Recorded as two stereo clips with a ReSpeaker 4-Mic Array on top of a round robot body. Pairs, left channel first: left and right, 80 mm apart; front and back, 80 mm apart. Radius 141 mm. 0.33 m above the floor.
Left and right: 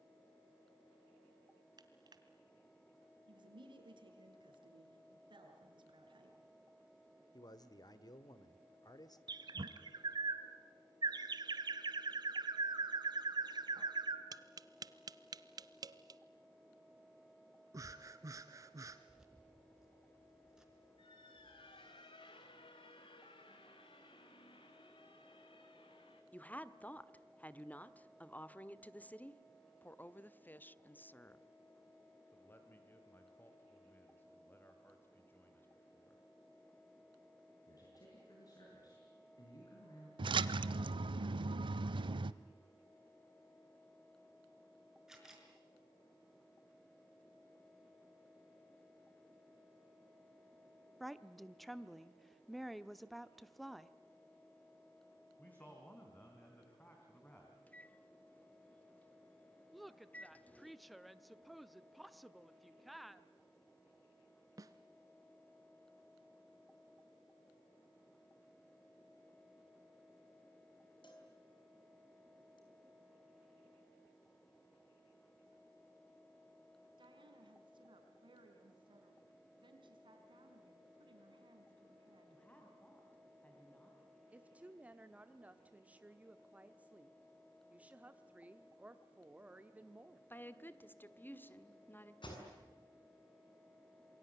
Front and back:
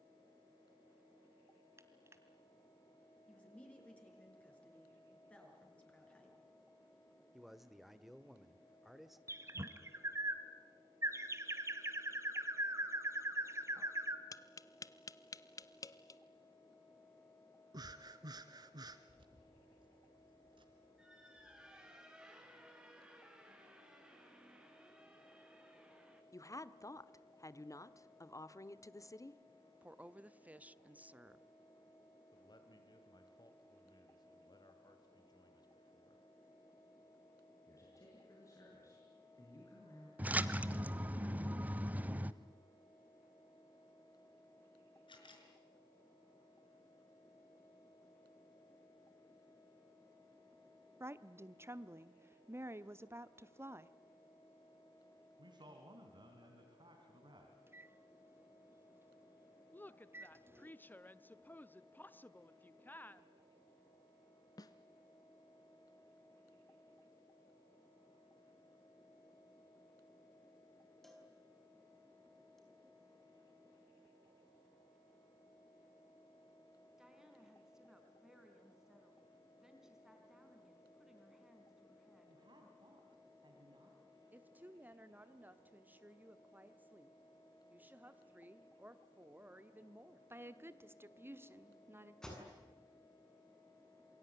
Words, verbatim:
He was immediately taken into custody and fell from his proud height. He was the ideal woman, artist. You had thought, had you not, of offering it to the city? Pour over the fish and serve. But let me give my cult winds and let our hearts be joined as before. Here's a ticket for the service, and you come out. Frightened and trembling, Mary was about to fly. We saw one of them in the crack of the raft. Look at that creature and suppose it possible if you can. Diana had stood up, very unsettled. Then she sat down again, putting her hands to her head. You had a thought, had you not? If two men are not enough to ensure you a quiet sleep, you shall have three, or four, or even more. By a good distribution, not a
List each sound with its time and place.
1.8 s crushing: 125° right, 2 m
3.3 s a woman speaking: 75° right, 6.5 m
7.3 s a man speaking: 95° left, 1.7 m
9.3 s a bird: 125° right, 1.2 m
14.3 s tapping: 45° right, 0.6 m
17.7 s breathing: 140° right, 1.2 m
19.1 s keys jangling: 175° right, 3.5 m
21.0 s a squeak: 100° left, 2.5 m
26.3 s a woman speaking: 25° left, 1.3 m
29.8 s a woman speaking: 130° left, 0.9 m
32.3 s a man speaking: 30° left, 2 m
37.7 s a man speaking: 50° left, 6.5 m
40.2 s a splash: 105° right, 0.7 m
45.1 s a camera shutter: 5° right, 5 m
51.0 s a woman speaking: straight behind, 0.9 m
55.4 s a man speaking: 160° left, 3.5 m
57.7 s a microwave: 145° left, 0.9 m
59.7 s a woman speaking: straight ahead, 0.9 m
64.6 s a snare drum: 40° right, 0.9 m
71.0 s a cowbell: 90° left, 5 m
77.0 s a woman speaking: 95° right, 5 m
82.3 s a woman speaking: 160° left, 3.5 m
84.3 s a woman speaking: 140° right, 1.3 m
90.3 s a woman speaking: 140° left, 1.8 m
92.2 s an alarm: 85° left, 8 m